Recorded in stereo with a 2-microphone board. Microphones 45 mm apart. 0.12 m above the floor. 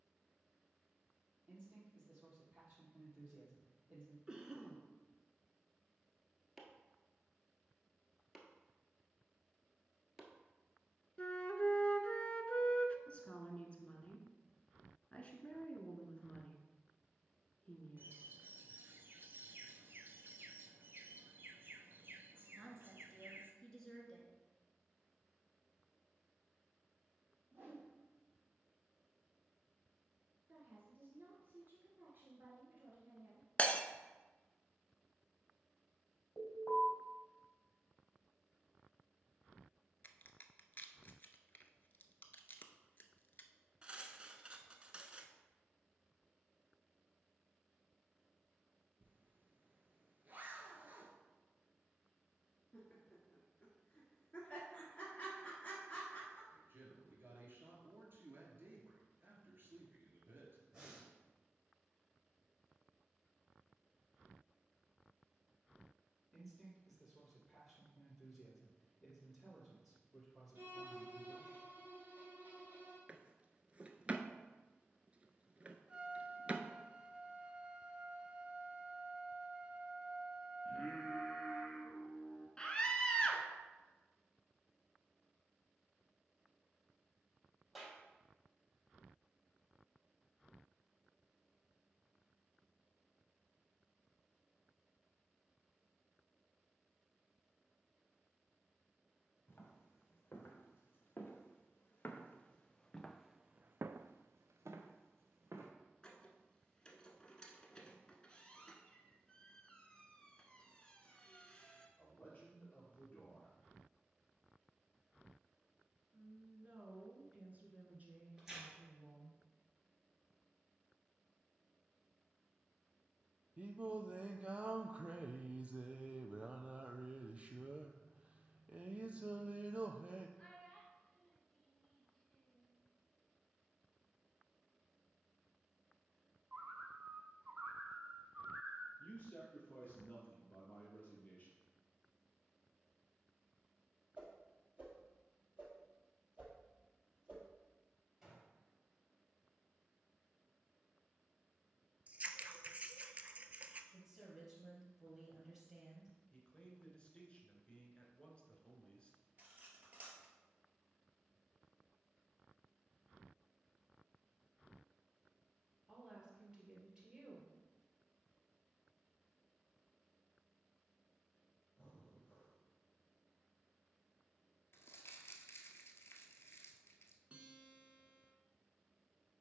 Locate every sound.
1.5 s a man speaking: 35° right (ahead or behind), 3 m
4.3 s a cough: 15° right (ahead or behind), 1.2 m
6.6 s chopping: 5° right (ahead or behind), 1.1 m
11.2 s a flute: 30° left (ahead or behind), 0.5 m
13.1 s a woman speaking: 25° left (ahead or behind), 1.1 m
18.0 s a bird: 50° right (ahead or behind), 0.6 m
22.5 s a woman speaking: 10° left (ahead or behind), 1.7 m
27.5 s a whoosh: 45° right (ahead or behind), 3 m
30.5 s a woman speaking: 50° right (ahead or behind), 1.7 m
33.6 s breaking glass: 30° left (ahead or behind), 0.5 m
36.4 s an alarm: 40° left (ahead or behind), 3.5 m
40.0 s a crack: 45° left (ahead or behind), 0.5 m
43.8 s cutlery clinking: 25° right (ahead or behind), 0.7 m
49.0 s a zipper: 40° right (ahead or behind), 1.0 m
52.7 s laughter: 25° left (ahead or behind), 1.8 m
56.5 s a man speaking: 50° right (ahead or behind), 2 m
60.7 s breathing: 20° right (ahead or behind), 2.5 m
66.3 s a man speaking: 5° left (ahead or behind), 3.5 m
70.5 s a violin: 40° right (ahead or behind), 1.7 m
73.1 s a drawer: 30° right (ahead or behind), 0.6 m
75.9 s a trumpet: 20° right (ahead or behind), 0.6 m
80.7 s singing: 20° left (ahead or behind), 1.1 m
82.6 s a scream: 20° left (ahead or behind), 1.1 m
87.8 s a clap: centre (ahead or behind), 3 m
99.5 s footsteps: 45° left (ahead or behind), 3 m; by 105.7 s 70° right (ahead or behind), 1.7 m
106.0 s a squeak: 20° left (ahead or behind), 1.1 m
112.0 s a man speaking: 30° left (ahead or behind), 3 m
116.1 s a woman speaking: 35° right (ahead or behind), 1.6 m
118.4 s tearing paper: 15° right (ahead or behind), 2.5 m
123.6 s singing: 30° right (ahead or behind), 0.7 m
130.4 s a child speaking: 10° left (ahead or behind), 1.6 m
136.5 s a bird: 35° right (ahead or behind), 0.8 m
139.0 s a man speaking: 30° left (ahead or behind), 2.5 m
144.2 s a whoosh: 30° right (ahead or behind), 2.0 m
148.2 s a gunshot: 5° right (ahead or behind), 3 m
152.1 s scissors: 30° right (ahead or behind), 0.5 m
153.9 s a woman speaking: 5° right (ahead or behind), 3 m
156.3 s a man speaking: 25° left (ahead or behind), 1.4 m
159.4 s cutlery clinking: 35° right (ahead or behind), 1.5 m
165.9 s a woman speaking: 15° right (ahead or behind), 2.5 m
171.8 s breathing: 40° left (ahead or behind), 3 m
174.7 s crumpling: 65° left (ahead or behind), 0.9 m
177.3 s a guitar: 25° right (ahead or behind), 1.3 m